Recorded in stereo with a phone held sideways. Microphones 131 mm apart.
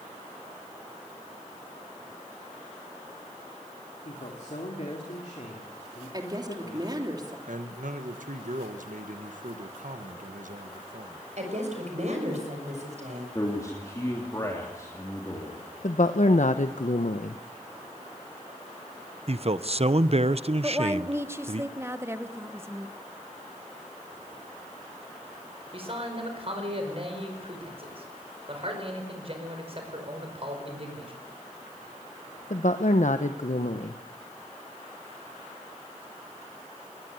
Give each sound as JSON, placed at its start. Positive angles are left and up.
{"t": 4.0, "sound": "a man speaking", "side_deg": 55, "distance_m": 2.5}
{"t": 6.1, "sound": "a woman speaking", "side_deg": -30, "distance_m": 3.0}
{"t": 7.5, "sound": "a man speaking", "side_deg": -70, "distance_m": 1.6}
{"t": 11.4, "sound": "a woman speaking", "side_deg": -60, "distance_m": 6.0}
{"t": 13.3, "sound": "a man speaking", "side_deg": 25, "distance_m": 3.0}
{"t": 15.8, "sound": "a woman speaking", "side_deg": 65, "distance_m": 0.7}
{"t": 19.3, "sound": "a man speaking", "side_deg": -50, "distance_m": 0.6}
{"t": 20.6, "sound": "a woman speaking", "side_deg": -20, "distance_m": 1.4}
{"t": 25.7, "sound": "a man speaking", "side_deg": -45, "distance_m": 5.5}
{"t": 32.5, "sound": "a woman speaking", "side_deg": 65, "distance_m": 0.9}